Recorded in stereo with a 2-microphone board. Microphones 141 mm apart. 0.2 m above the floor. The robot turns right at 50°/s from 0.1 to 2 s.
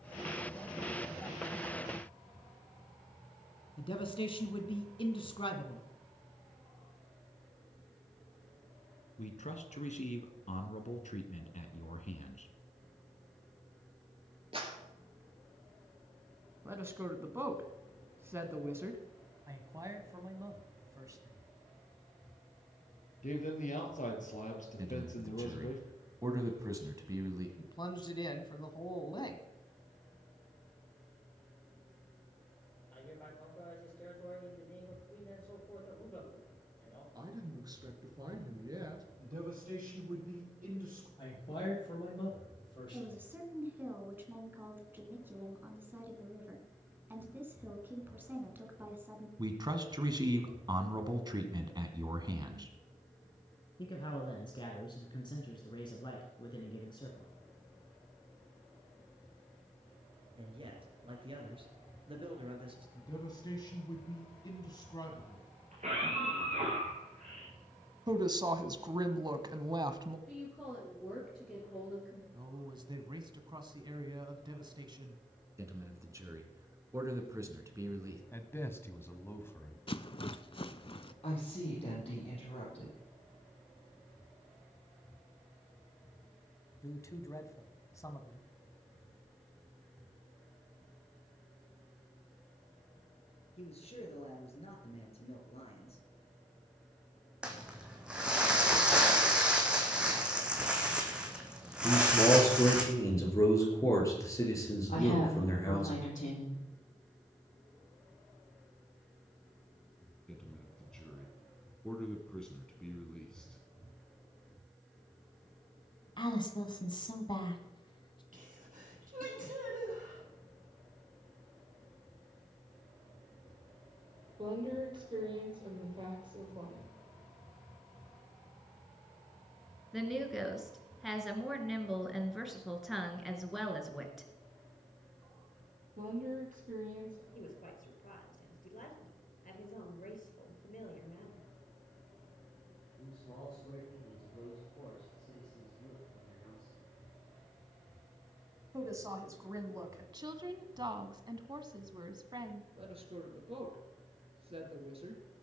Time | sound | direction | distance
3.8 | a man speaking | 40° left (ahead or behind) | 1.7 m
9.2 | a man speaking | 60° left (ahead or behind) | 1.8 m
14.5 | a clap | 40° right (ahead or behind) | 2.5 m
16.6 | a woman speaking | 15° right (ahead or behind) | 1.6 m
19.5 | a man speaking | 25° right (ahead or behind) | 1.8 m
23.2 | a man speaking | 65° left (ahead or behind) | 3.5 m
24.8 | a man speaking | 25° right (ahead or behind) | 1.5 m
27.6 | a man speaking | 35° left (ahead or behind) | 1.6 m
32.9 | a man speaking | 10° left (ahead or behind) | 6.5 m
37.1 | a man speaking | 25° right (ahead or behind) | 3 m
39.2 | a man speaking | 75° right (ahead or behind) | 7 m
41.2 | a man speaking | 35° left (ahead or behind) | 8 m
42.9 | a woman speaking | 15° right (ahead or behind) | 2.5 m
49.4 | a man speaking | 30° right (ahead or behind) | 1.8 m
53.8 | a man speaking | 35° left (ahead or behind) | 1.9 m
60.4 | a man speaking | 40° right (ahead or behind) | 3.5 m
63.0 | a man speaking | 30° left (ahead or behind) | 1.8 m
65.7 | a scream | 60° right (ahead or behind) | 3.5 m
68.1 | a woman speaking | 30° right (ahead or behind) | 1.1 m
70.3 | a woman speaking | 5° left (ahead or behind) | 4.5 m
72.3 | a man speaking | 30° right (ahead or behind) | 1.5 m
75.6 | a man speaking | 20° right (ahead or behind) | 2 m
78.3 | a man speaking | 15° left (ahead or behind) | 1.2 m
79.9 | a rattle | 40° left (ahead or behind) | 0.5 m
81.2 | a woman speaking | 45° left (ahead or behind) | 7 m
86.8 | a man speaking | 20° left (ahead or behind) | 1.2 m
93.6 | a man speaking | 45° left (ahead or behind) | 3.5 m
97.4 | crumpling | 10° right (ahead or behind) | 2.5 m
101.8 | a man speaking | 20° left (ahead or behind) | 4 m
104.9 | a woman speaking | 60° left (ahead or behind) | 9 m
110.3 | a man speaking | 5° left (ahead or behind) | 1.5 m
116.2 | a woman speaking | 35° left (ahead or behind) | 1.9 m
118.3 | a sneeze | 75° right (ahead or behind) | 5.5 m
124.4 | a woman speaking | 35° right (ahead or behind) | 4.5 m
129.9 | a woman speaking | centre (ahead or behind) | 2.5 m
136.0 | a woman speaking | 70° right (ahead or behind) | 5.5 m
137.3 | a woman speaking | 70° left (ahead or behind) | 4 m
143.0 | a man speaking | 30° left (ahead or behind) | 6.5 m
148.7 | a woman speaking | 20° right (ahead or behind) | 1.8 m
150.1 | a woman speaking | 30° right (ahead or behind) | 1.3 m
152.8 | a woman speaking | 40° right (ahead or behind) | 3.5 m